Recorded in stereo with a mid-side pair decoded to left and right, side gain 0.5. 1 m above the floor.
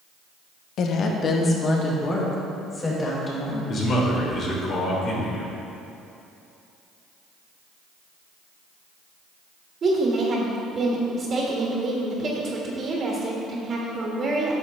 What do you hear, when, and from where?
0.8 s a woman speaking: 65° left, 0.9 m; by 3.6 s 25° left, 5 m
3.7 s a man speaking: 55° left, 3 m
9.8 s a woman speaking: 40° right, 1.6 m